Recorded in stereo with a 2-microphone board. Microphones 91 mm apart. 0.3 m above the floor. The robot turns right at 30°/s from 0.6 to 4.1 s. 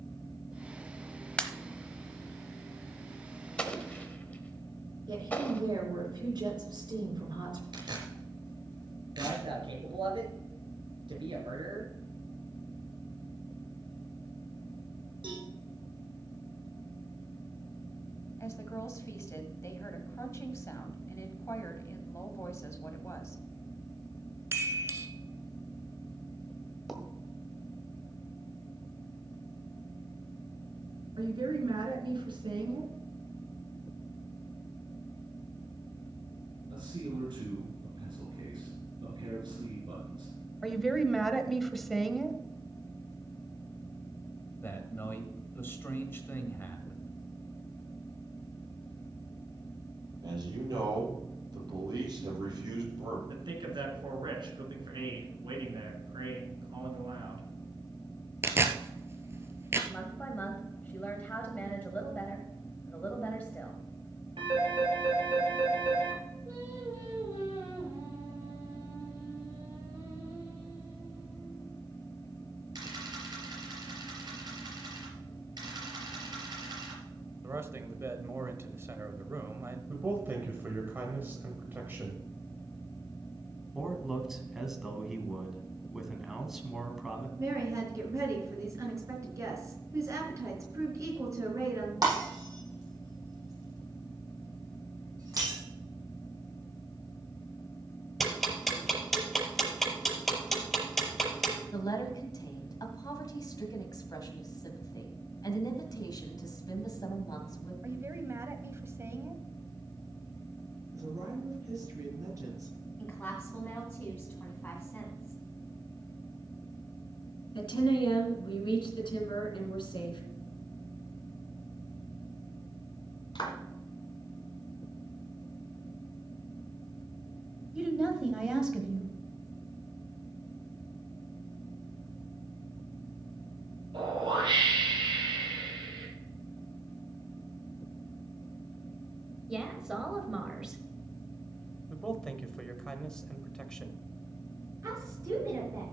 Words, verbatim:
Yet here and there were a few jets of steam from hot springs. Was uh, capable of it? To be a murderer? As the girls feasted, they heard a crunching sound and inquired in low voices what it was. Are you very mad at me for saying it? A seal or two, a pencil case, a pair of sleeve buttons. Are you very mad at me for saying it? That night, a strange thing happened. As you know, the police have refused permit. But think of that poor wretch hoping for aid, waiting there, praying, calling aloud. Month by month, she learned how to manage a little better, and a little better still. Thrusting the bed more into the center of the room, I... We both thank you for your kindness and protection. Mort looked as though he would, with an ounce more pride. Mary had to get ready for these unexpected guests, whose appetites proved equal to a raid on... The letter contained a poverty-stricken expression of sympathy and an invitation to spend the summer months with... Are you very mad at me for saying it? As a writer of history and legends. In Clarksville Mail tubes, twenty-five cents. At ten a m we reached the timber and were safe. You do nothing I ask of you. Yeah, it's all of Mars. We both thank you for your kindness and protection. How stupid of them.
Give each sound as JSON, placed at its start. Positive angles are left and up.
{"t": 1.4, "sound": "a pop", "side_deg": 10, "distance_m": 1.0}
{"t": 3.6, "sound": "an explosion", "side_deg": 10, "distance_m": 1.2}
{"t": 5.1, "sound": "a woman speaking", "side_deg": -60, "distance_m": 4.5}
{"t": 7.7, "sound": "tearing paper", "side_deg": -60, "distance_m": 4.0}
{"t": 9.2, "sound": "a man speaking", "side_deg": -75, "distance_m": 4.5}
{"t": 15.2, "sound": "a cowbell", "side_deg": -80, "distance_m": 6.5}
{"t": 18.4, "sound": "a woman speaking", "side_deg": 35, "distance_m": 1.7}
{"t": 24.5, "sound": "a chime", "side_deg": -30, "distance_m": 1.0}
{"t": 26.9, "sound": "a pop", "side_deg": -5, "distance_m": 1.6}
{"t": 31.2, "sound": "a woman speaking", "side_deg": -70, "distance_m": 3.0}
{"t": 36.7, "sound": "a man speaking", "side_deg": -65, "distance_m": 4.0}
{"t": 40.6, "sound": "a woman speaking", "side_deg": 0, "distance_m": 1.1}
{"t": 44.6, "sound": "a man speaking", "side_deg": 25, "distance_m": 1.6}
{"t": 50.2, "sound": "a man speaking", "side_deg": -55, "distance_m": 6.5}
{"t": 53.3, "sound": "a man speaking", "side_deg": -65, "distance_m": 4.0}
{"t": 58.4, "sound": "tearing paper", "side_deg": -30, "distance_m": 1.3}
{"t": 59.9, "sound": "a woman speaking", "side_deg": 20, "distance_m": 1.6}
{"t": 64.4, "sound": "a phone ringing", "side_deg": -75, "distance_m": 4.5}
{"t": 66.5, "sound": "singing", "side_deg": -30, "distance_m": 5.0}
{"t": 72.8, "sound": "a camera shutter", "side_deg": -55, "distance_m": 5.5}
{"t": 77.4, "sound": "a man speaking", "side_deg": -30, "distance_m": 1.1}
{"t": 79.9, "sound": "a man speaking", "side_deg": -25, "distance_m": 1.6}
{"t": 83.8, "sound": "a man speaking", "side_deg": -5, "distance_m": 2.0}
{"t": 87.4, "sound": "a woman speaking", "side_deg": -40, "distance_m": 4.0}
{"t": 92.0, "sound": "breaking glass", "side_deg": -45, "distance_m": 7.0}
{"t": 98.2, "sound": "ticking", "side_deg": 0, "distance_m": 5.5}
{"t": 101.7, "sound": "a woman speaking", "side_deg": 50, "distance_m": 2.0}
{"t": 107.8, "sound": "a woman speaking", "side_deg": -35, "distance_m": 1.4}
{"t": 110.9, "sound": "a woman speaking", "side_deg": -40, "distance_m": 5.5}
{"t": 113.0, "sound": "a woman speaking", "side_deg": 20, "distance_m": 1.8}
{"t": 117.5, "sound": "a woman speaking", "side_deg": 70, "distance_m": 3.0}
{"t": 123.3, "sound": "a clap", "side_deg": 65, "distance_m": 2.0}
{"t": 127.8, "sound": "a woman speaking", "side_deg": -10, "distance_m": 1.8}
{"t": 133.9, "sound": "a whoosh", "side_deg": -65, "distance_m": 6.5}
{"t": 139.5, "sound": "a woman speaking", "side_deg": -10, "distance_m": 1.3}
{"t": 141.9, "sound": "a man speaking", "side_deg": 5, "distance_m": 1.1}
{"t": 144.8, "sound": "a woman speaking", "side_deg": -40, "distance_m": 4.5}